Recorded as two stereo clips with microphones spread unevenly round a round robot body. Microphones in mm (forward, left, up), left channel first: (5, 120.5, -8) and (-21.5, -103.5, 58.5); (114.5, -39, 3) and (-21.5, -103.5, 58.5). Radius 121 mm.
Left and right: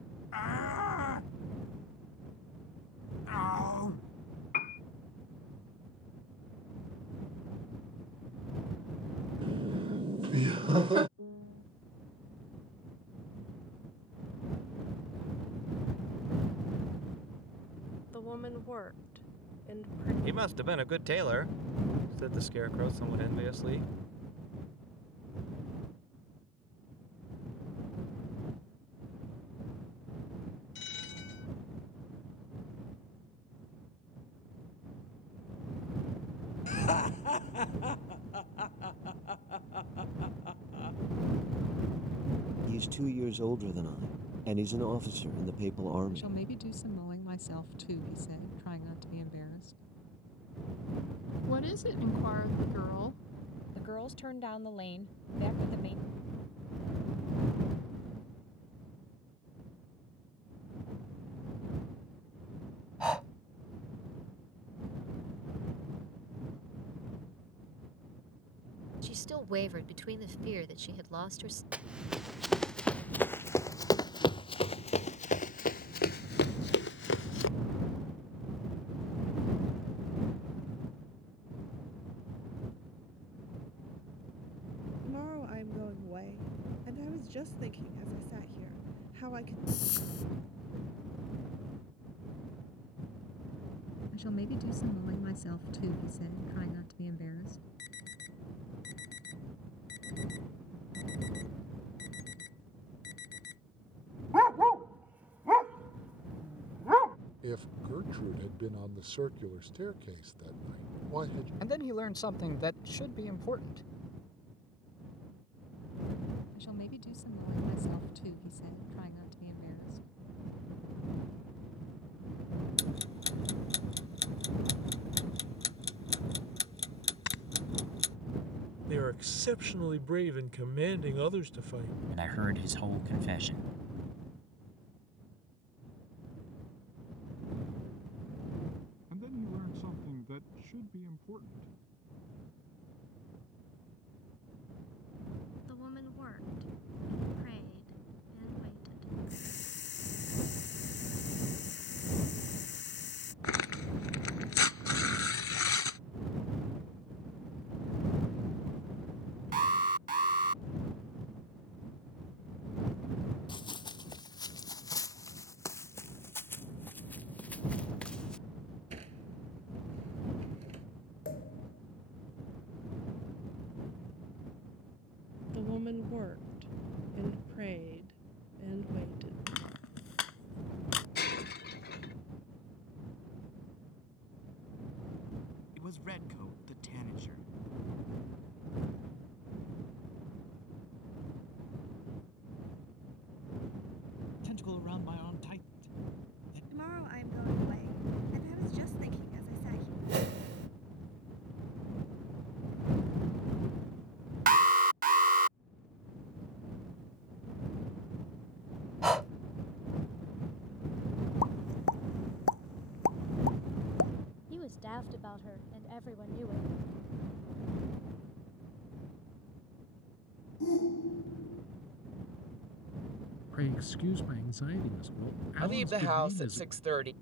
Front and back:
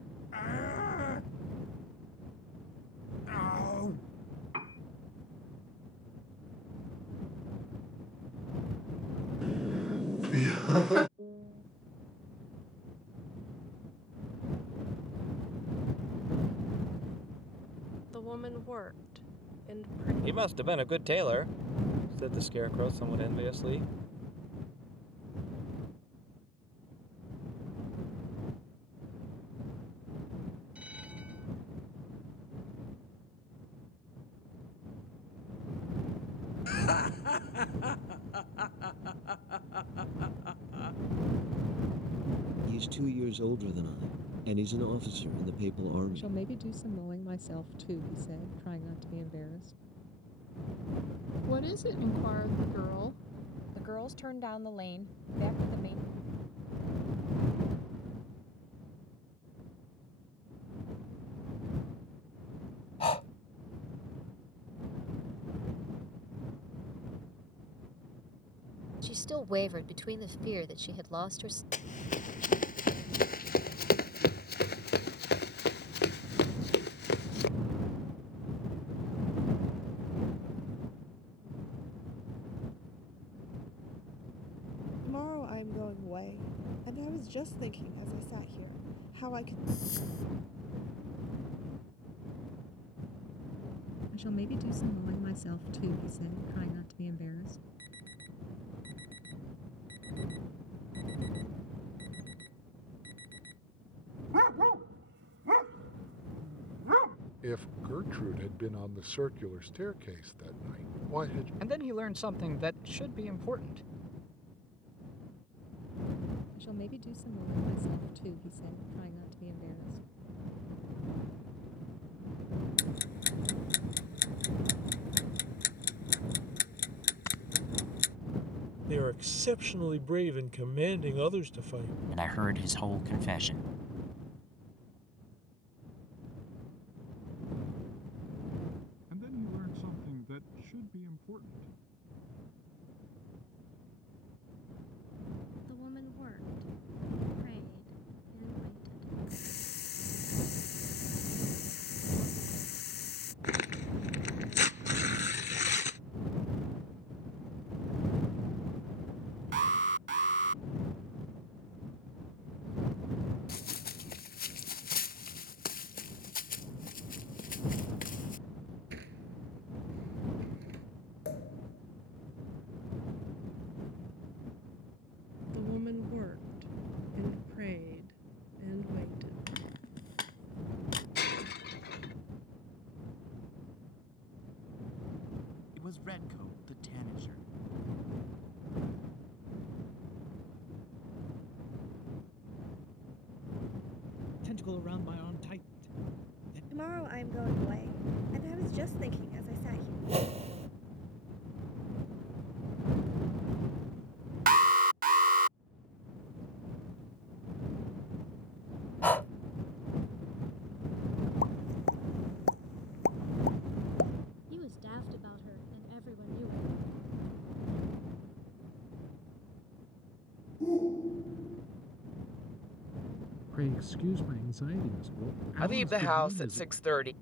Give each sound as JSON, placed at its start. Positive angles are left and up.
{"t": 0.3, "sound": "a shout", "azimuth_deg": 80}
{"t": 4.5, "sound": "a piano", "azimuth_deg": 135}
{"t": 9.4, "sound": "laughter", "azimuth_deg": -20}
{"t": 11.2, "sound": "a piano", "azimuth_deg": -115}
{"t": 18.1, "sound": "a woman speaking", "azimuth_deg": 55}
{"t": 20.2, "sound": "a man speaking", "azimuth_deg": -95}
{"t": 30.8, "sound": "a bell", "azimuth_deg": 120}
{"t": 36.7, "sound": "laughter", "azimuth_deg": 20}
{"t": 42.7, "sound": "a man speaking", "azimuth_deg": -175}
{"t": 46.1, "sound": "a woman speaking", "azimuth_deg": 90}
{"t": 51.5, "sound": "a woman speaking", "azimuth_deg": 50}
{"t": 53.8, "sound": "a woman speaking", "azimuth_deg": 50}
{"t": 63.0, "sound": "breathing", "azimuth_deg": 0}
{"t": 69.0, "sound": "a woman speaking", "azimuth_deg": -80}
{"t": 71.7, "sound": "running footsteps", "azimuth_deg": -15}
{"t": 85.0, "sound": "a woman speaking", "azimuth_deg": -30}
{"t": 89.7, "sound": "a whoosh", "azimuth_deg": 95}
{"t": 94.1, "sound": "a woman speaking", "azimuth_deg": 45}
{"t": 97.8, "sound": "an alarm", "azimuth_deg": 120}
{"t": 104.3, "sound": "a dog barking", "azimuth_deg": 175}
{"t": 107.4, "sound": "a man speaking", "azimuth_deg": -20}
{"t": 111.6, "sound": "a man speaking", "azimuth_deg": 90}
{"t": 116.5, "sound": "a woman speaking", "azimuth_deg": 75}
{"t": 122.8, "sound": "ticking", "azimuth_deg": 10}
{"t": 127.3, "sound": "snoring", "azimuth_deg": 85}
{"t": 128.9, "sound": "a man speaking", "azimuth_deg": -115}
{"t": 132.1, "sound": "a man speaking", "azimuth_deg": -50}
{"t": 139.1, "sound": "a man speaking", "azimuth_deg": -165}
{"t": 145.7, "sound": "a woman speaking", "azimuth_deg": 85}
{"t": 149.3, "sound": "a running tap", "azimuth_deg": 40}
{"t": 153.4, "sound": "tearing paper", "azimuth_deg": 65}
{"t": 159.5, "sound": "an alarm", "azimuth_deg": -155}
{"t": 163.5, "sound": "running footsteps", "azimuth_deg": 10}
{"t": 168.9, "sound": "a sliding door", "azimuth_deg": -160}
{"t": 171.2, "sound": "a pop", "azimuth_deg": 30}
{"t": 175.5, "sound": "a woman speaking", "azimuth_deg": -160}
{"t": 179.5, "sound": "crushing", "azimuth_deg": 90}
{"t": 181.2, "sound": "breaking glass", "azimuth_deg": 35}
{"t": 185.8, "sound": "a man speaking", "azimuth_deg": 70}
{"t": 194.4, "sound": "a man speaking", "azimuth_deg": 70}
{"t": 196.7, "sound": "a woman speaking", "azimuth_deg": -80}
{"t": 200.0, "sound": "a whoosh", "azimuth_deg": -105}
{"t": 204.5, "sound": "an alarm", "azimuth_deg": -150}
{"t": 209.0, "sound": "breathing", "azimuth_deg": 20}
{"t": 211.4, "sound": "a pop", "azimuth_deg": 50}
{"t": 214.5, "sound": "a woman speaking", "azimuth_deg": 170}
{"t": 220.6, "sound": "a shout", "azimuth_deg": 105}
{"t": 223.5, "sound": "a man speaking", "azimuth_deg": 110}
{"t": 225.6, "sound": "a woman speaking", "azimuth_deg": -25}